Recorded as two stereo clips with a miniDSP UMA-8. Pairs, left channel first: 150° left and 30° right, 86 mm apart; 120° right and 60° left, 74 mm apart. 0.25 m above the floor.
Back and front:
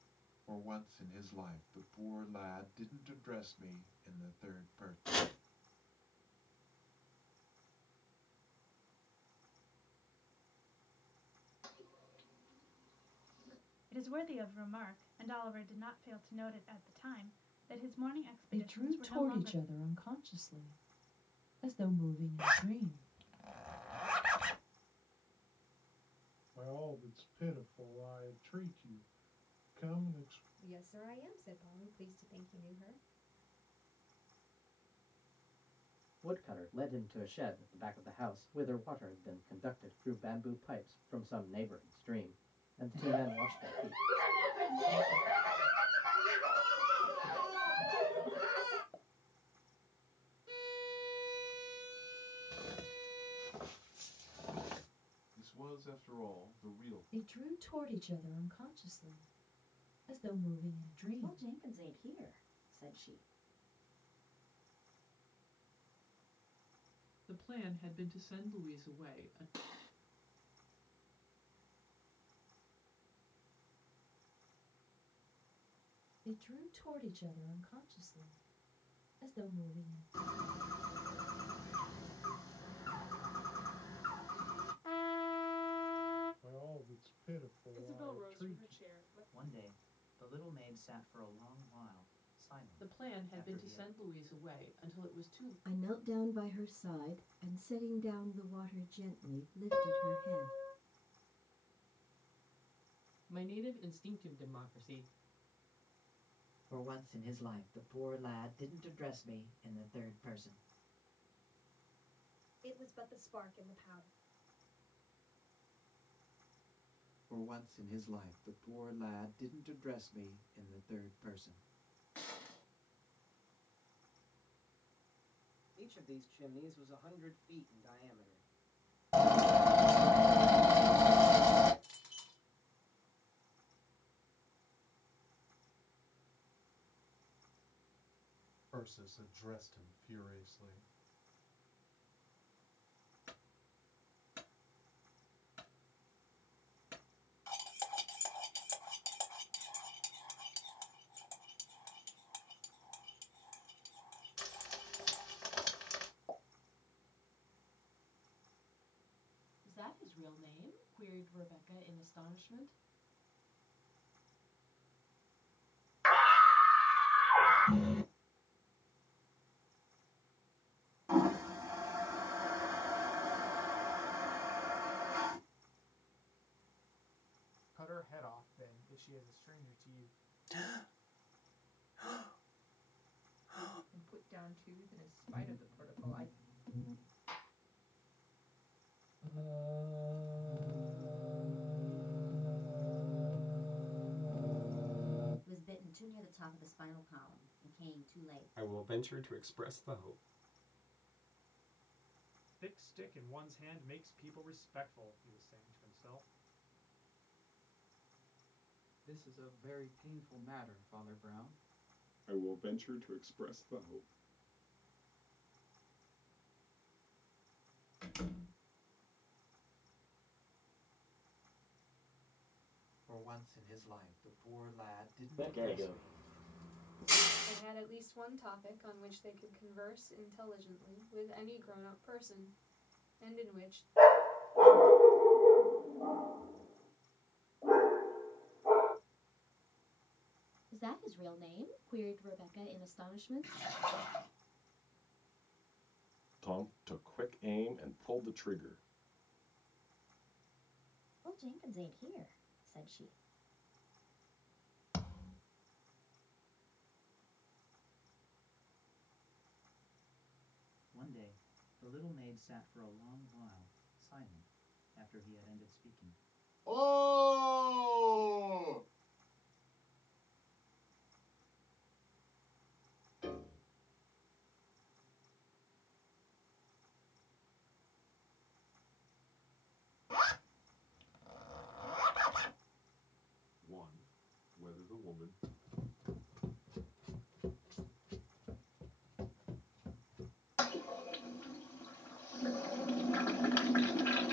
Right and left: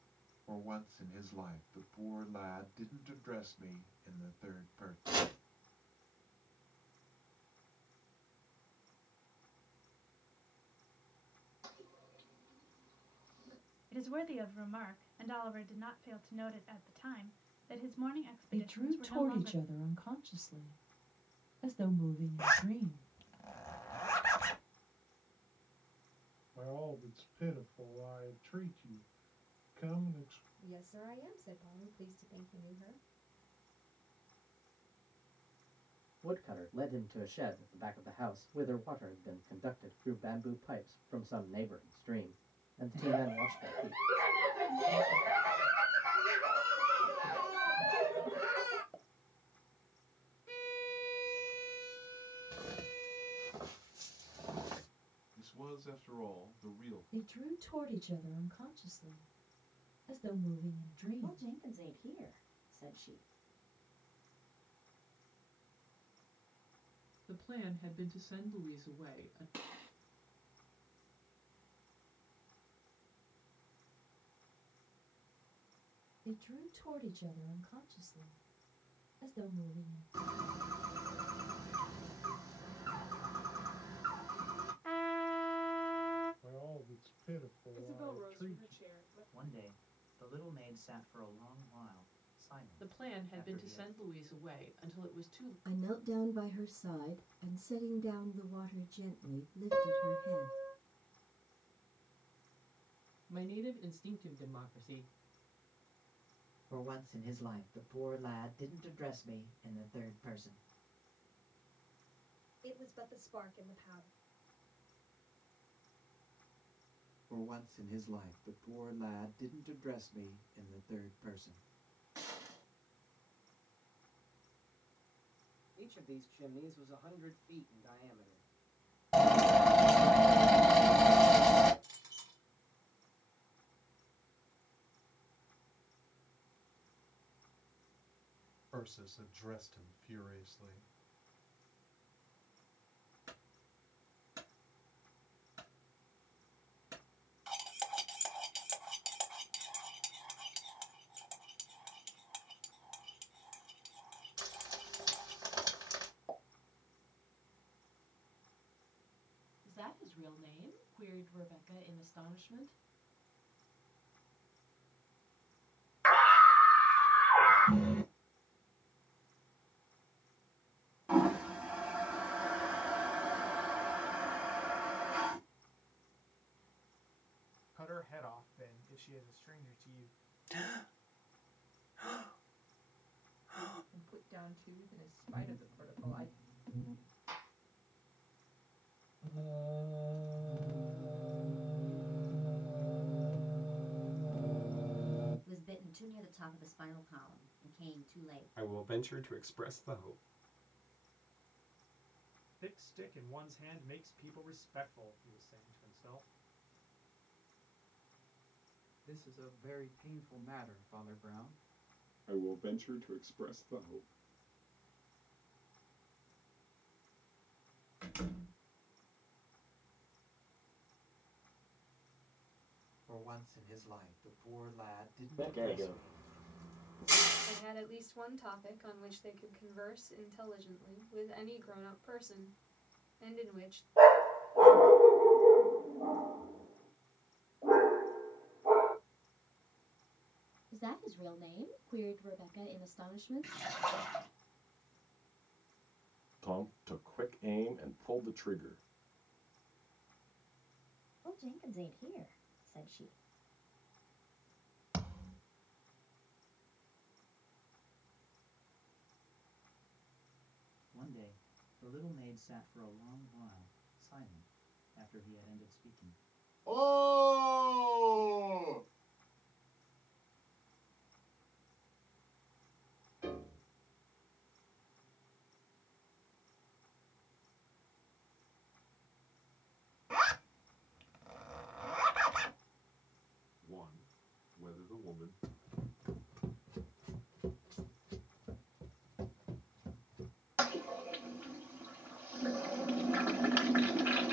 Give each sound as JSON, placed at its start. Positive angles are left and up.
{"t": 0.5, "sound": "a man speaking", "azimuth_deg": 35, "distance_m": 1.4}
{"t": 5.0, "sound": "chopping", "azimuth_deg": 65, "distance_m": 1.2}
{"t": 11.6, "sound": "a toilet flushing", "azimuth_deg": 40, "distance_m": 3.0}
{"t": 13.9, "sound": "a woman speaking", "azimuth_deg": 10, "distance_m": 0.9}
{"t": 18.5, "sound": "a woman speaking", "azimuth_deg": 20, "distance_m": 1.0}
{"t": 22.4, "sound": "a zipper", "azimuth_deg": -100, "distance_m": 0.7}
{"t": 26.6, "sound": "a man speaking", "azimuth_deg": 25, "distance_m": 1.3}
{"t": 30.6, "sound": "a woman speaking", "azimuth_deg": 60, "distance_m": 3.0}
{"t": 36.2, "sound": "a man speaking", "azimuth_deg": 55, "distance_m": 2.5}
{"t": 42.9, "sound": "a giggle", "azimuth_deg": 20, "distance_m": 1.2}
{"t": 48.9, "sound": "a pop", "azimuth_deg": 170, "distance_m": 0.6}
{"t": 50.5, "sound": "a violin", "azimuth_deg": -70, "distance_m": 0.7}
{"t": 52.5, "sound": "footsteps", "azimuth_deg": 25, "distance_m": 1.3}
{"t": 55.4, "sound": "a man speaking", "azimuth_deg": 140, "distance_m": 1.7}
{"t": 57.1, "sound": "a woman speaking", "azimuth_deg": 60, "distance_m": 3.0}
{"t": 61.2, "sound": "a woman speaking", "azimuth_deg": 35, "distance_m": 2.5}
{"t": 67.3, "sound": "a woman speaking", "azimuth_deg": 55, "distance_m": 3.5}
{"t": 69.5, "sound": "a gunshot", "azimuth_deg": 10, "distance_m": 1.4}
{"t": 76.2, "sound": "a woman speaking", "azimuth_deg": 60, "distance_m": 3.0}
{"t": 80.1, "sound": "a bird", "azimuth_deg": 100, "distance_m": 0.7}
{"t": 84.8, "sound": "a trumpet", "azimuth_deg": 170, "distance_m": 0.7}
{"t": 86.4, "sound": "a man speaking", "azimuth_deg": -145, "distance_m": 1.0}
{"t": 87.7, "sound": "a woman speaking", "azimuth_deg": 50, "distance_m": 2.0}
{"t": 89.3, "sound": "a man speaking", "azimuth_deg": 85, "distance_m": 1.5}
{"t": 92.8, "sound": "a woman speaking", "azimuth_deg": 130, "distance_m": 1.0}
{"t": 95.7, "sound": "a woman speaking", "azimuth_deg": 30, "distance_m": 2.5}
{"t": 99.7, "sound": "a piano", "azimuth_deg": 85, "distance_m": 1.1}
{"t": 103.3, "sound": "a man speaking", "azimuth_deg": 60, "distance_m": 2.5}
{"t": 106.7, "sound": "a man speaking", "azimuth_deg": 70, "distance_m": 1.9}
{"t": 112.6, "sound": "a woman speaking", "azimuth_deg": 55, "distance_m": 3.0}
{"t": 117.3, "sound": "a man speaking", "azimuth_deg": 50, "distance_m": 2.5}
{"t": 122.2, "sound": "a gunshot", "azimuth_deg": 80, "distance_m": 2.0}
{"t": 125.8, "sound": "a man speaking", "azimuth_deg": 50, "distance_m": 2.0}
{"t": 129.1, "sound": "a drill", "azimuth_deg": -40, "distance_m": 1.4}
{"t": 131.8, "sound": "a clink", "azimuth_deg": 50, "distance_m": 1.9}
{"t": 138.7, "sound": "a man speaking", "azimuth_deg": 135, "distance_m": 1.2}
{"t": 143.3, "sound": "a clunk", "azimuth_deg": 30, "distance_m": 2.5}
{"t": 147.5, "sound": "cutlery clinking", "azimuth_deg": 140, "distance_m": 0.8}
{"t": 154.4, "sound": "frying", "azimuth_deg": 60, "distance_m": 3.0}
{"t": 156.3, "sound": "a pop", "azimuth_deg": 140, "distance_m": 1.0}
{"t": 159.7, "sound": "a woman speaking", "azimuth_deg": 105, "distance_m": 1.6}
{"t": 166.0, "sound": "a scream", "azimuth_deg": -130, "distance_m": 1.0}
{"t": 171.1, "sound": "a toilet flushing", "azimuth_deg": 0, "distance_m": 0.8}
{"t": 177.8, "sound": "a man speaking", "azimuth_deg": 170, "distance_m": 1.2}
{"t": 180.5, "sound": "a gasp", "azimuth_deg": 180, "distance_m": 0.8}
{"t": 183.9, "sound": "a woman speaking", "azimuth_deg": 45, "distance_m": 2.5}
{"t": 185.3, "sound": "an alarm", "azimuth_deg": 75, "distance_m": 2.0}
{"t": 187.3, "sound": "a gunshot", "azimuth_deg": 90, "distance_m": 1.8}
{"t": 189.2, "sound": "singing", "azimuth_deg": 5, "distance_m": 1.2}
{"t": 195.5, "sound": "a woman speaking", "azimuth_deg": 115, "distance_m": 1.7}
{"t": 198.6, "sound": "a man speaking", "azimuth_deg": -80, "distance_m": 1.3}
{"t": 202.6, "sound": "a man speaking", "azimuth_deg": 40, "distance_m": 2.5}
{"t": 209.1, "sound": "a man speaking", "azimuth_deg": 35, "distance_m": 2.0}
{"t": 212.3, "sound": "a man speaking", "azimuth_deg": 55, "distance_m": 2.5}
{"t": 218.0, "sound": "a door slam", "azimuth_deg": 80, "distance_m": 0.8}
{"t": 223.1, "sound": "a man speaking", "azimuth_deg": 45, "distance_m": 2.5}
{"t": 225.4, "sound": "a rattle", "azimuth_deg": 25, "distance_m": 1.3}
{"t": 227.5, "sound": "a woman speaking", "azimuth_deg": -5, "distance_m": 1.3}
{"t": 234.0, "sound": "a dog barking", "azimuth_deg": 70, "distance_m": 3.0}
{"t": 240.7, "sound": "a woman speaking", "azimuth_deg": 60, "distance_m": 2.5}
{"t": 243.4, "sound": "a splash", "azimuth_deg": 160, "distance_m": 1.4}
{"t": 246.4, "sound": "a man speaking", "azimuth_deg": 50, "distance_m": 1.1}
{"t": 251.2, "sound": "a woman speaking", "azimuth_deg": -140, "distance_m": 1.1}
{"t": 254.9, "sound": "a thud", "azimuth_deg": 105, "distance_m": 0.6}
{"t": 260.9, "sound": "a man speaking", "azimuth_deg": 50, "distance_m": 3.0}
{"t": 266.7, "sound": "a shout", "azimuth_deg": 30, "distance_m": 1.8}
{"t": 273.2, "sound": "a piano", "azimuth_deg": 45, "distance_m": 1.8}
{"t": 280.1, "sound": "a zipper", "azimuth_deg": 135, "distance_m": 0.8}
{"t": 283.6, "sound": "a man speaking", "azimuth_deg": 25, "distance_m": 1.6}
{"t": 285.4, "sound": "running footsteps", "azimuth_deg": -25, "distance_m": 0.5}
{"t": 290.6, "sound": "a toilet flushing", "azimuth_deg": 105, "distance_m": 0.8}